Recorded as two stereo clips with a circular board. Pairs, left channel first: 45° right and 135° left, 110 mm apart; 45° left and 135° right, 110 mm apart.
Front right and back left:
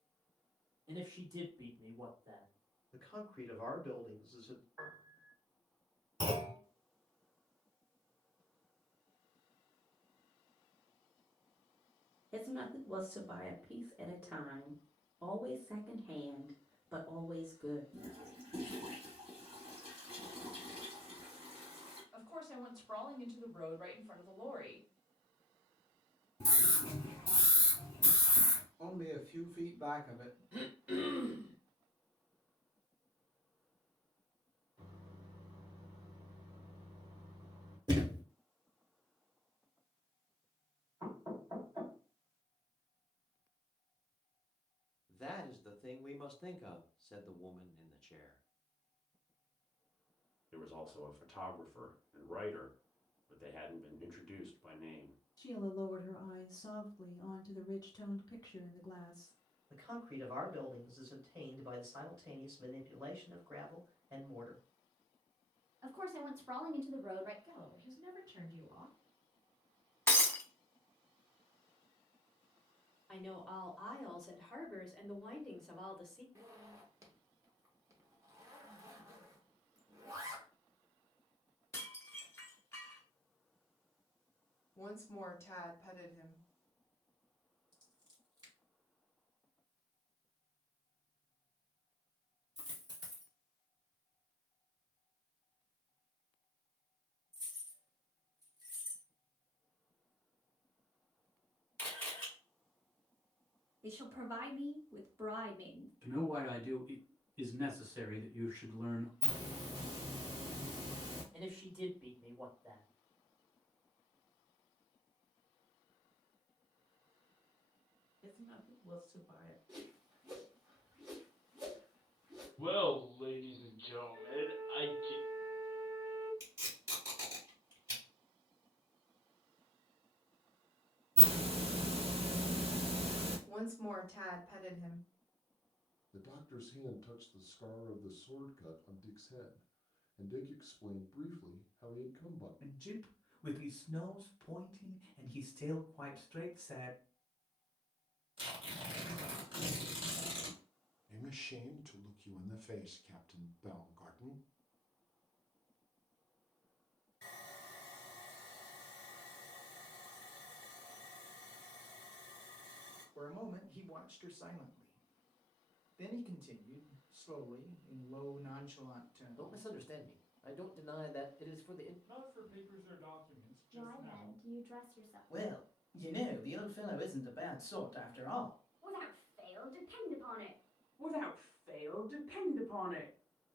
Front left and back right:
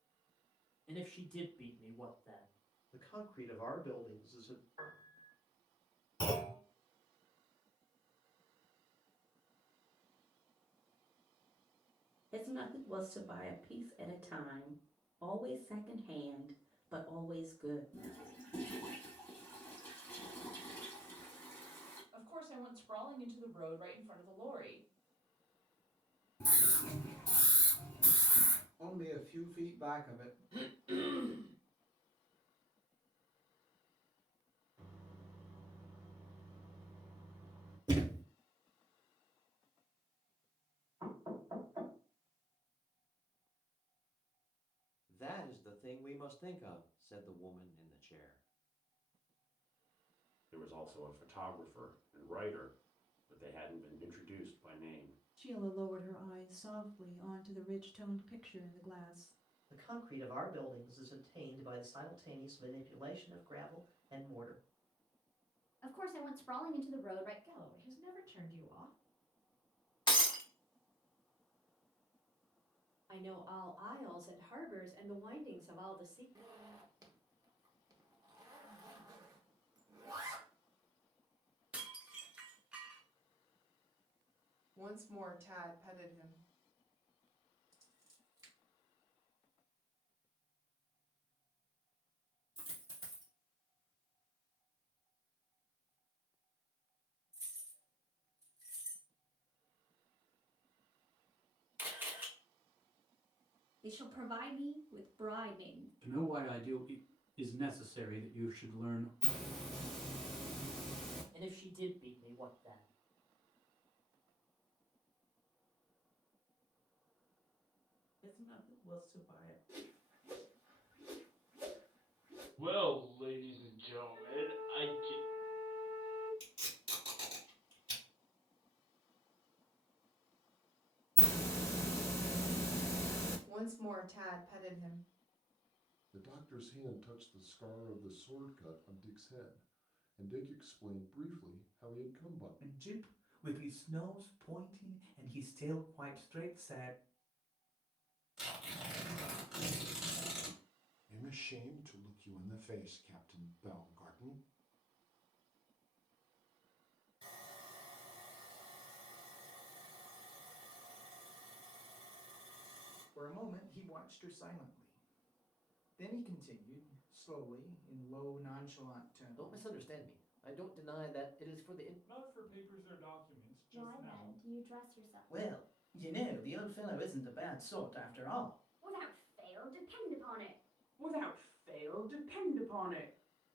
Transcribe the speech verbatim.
And if she did beat me, what then? The concrete of our buildings is a... His method was to buy a piece at a time, always second-hand, but always good. Of course, I went sprawling into the road right in front of the lorry. Only a few feet back of it. That is the thing we must think of, said the woman in the chair. There was also a photographer and writer, but they hadn't been introduced by name. Sheila lowered her eyes softly onto the rich-toned picture in the glass. The concrete of our buildings is obtained by the simultaneous manipulation of gravel and mortar. Of course, I went sprawling into the road right... Galloway has never turned you off. I know all aisles and harbors and the windings of all the sea. Once more, Tad petted him. They shall provide me with bribing. To know what I do, it is necessary that you should learn. And if she did beat me, what then? His method was to buy it. Well, ladies and gentlemen, I get... Once more, Tad petted him. The doctor's hand touched the scar of the sword cut on Dick's head, and Dick explained briefly how he had come by. And Jip, with his nose pointing and his tail quite straight, said, I'm ashamed to look you in the face, Captain Baumgarten. For a moment, he watched her silently. Then he continued, slowly, in low, nonchalant tone. Don't misunderstand me. I don't deny that it is for the... Not for papers or documents, just Why now. Then do you dress yourself? Well, you know, the old fellow isn't a bad sort after all. Without fail, depend upon it. Without fail, depend upon it.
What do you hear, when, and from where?
0.9 s a man speaking: 125° left, 1.2 m
2.9 s a man speaking: 30° left, 1.0 m
4.8 s a piano: 150° right, 1.4 m
6.2 s a clunk: 85° left, 1.3 m
12.3 s a woman speaking: straight behind, 0.9 m
17.9 s a toilet flushing: 115° left, 1.1 m
22.1 s a woman speaking: 135° right, 1.6 m
26.4 s a scream: 5° left, 1.0 m
28.8 s a man speaking: 175° right, 1.4 m
30.5 s throat clearing: 155° right, 1.2 m
34.8 s a microwave: 175° left, 1.3 m
37.9 s a thud: straight behind, 1.1 m
41.0 s knocking: straight behind, 1.8 m
45.1 s a man speaking: 30° left, 0.7 m
50.5 s a man speaking: 130° right, 1.0 m
55.4 s a woman speaking: 50° right, 0.8 m
59.7 s a man speaking: 165° right, 2 m
65.8 s a woman speaking: 95° left, 1.0 m
67.4 s a woman speaking: 175° left, 1.8 m
70.1 s breaking glass: 20° left, 0.5 m
73.1 s a woman speaking: 130° right, 1.0 m
76.3 s a zipper: 175° right, 0.7 m
81.7 s dishes clattering: 75° right, 0.6 m
84.8 s a woman speaking: 90° right, 0.8 m
87.7 s scissors: 175° left, 1.6 m
92.6 s a dropped coin: 175° right, 1.4 m
97.3 s keys jangling: 175° left, 0.6 m
101.8 s a camera shutter: 100° right, 1.4 m
103.8 s a woman speaking: 170° right, 1.0 m
106.0 s a man speaking: 155° right, 2 m
109.2 s a hiss: 125° left, 1.1 m
111.3 s a man speaking: 145° right, 1.6 m
118.2 s a woman speaking: 60° left, 1.3 m
119.7 s a whoosh: 170° left, 1.0 m
122.6 s laughter: 90° right, 0.9 m
124.1 s a flute: 150° right, 1.8 m
126.4 s tape being pulled: 165° right, 1.8 m
131.2 s a hiss: 110° left, 0.5 m
133.5 s a woman speaking: 165° right, 1.7 m
136.1 s a man speaking: 60° right, 0.8 m
142.6 s a man speaking: 115° right, 1.3 m
148.4 s tearing paper: 140° left, 1.3 m
151.1 s a man speaking: 140° right, 0.8 m
157.2 s sawing: 125° right, 2 m
163.2 s a man speaking: 85° left, 1.3 m
169.4 s a man speaking: 15° right, 0.7 m
172.1 s a man speaking: 90° left, 1.4 m
173.7 s a woman speaking: 160° right, 1.3 m
175.3 s a man speaking: 5° right, 0.8 m
178.8 s a woman speaking: 170° right, 2 m
181.0 s a woman speaking: straight behind, 1.2 m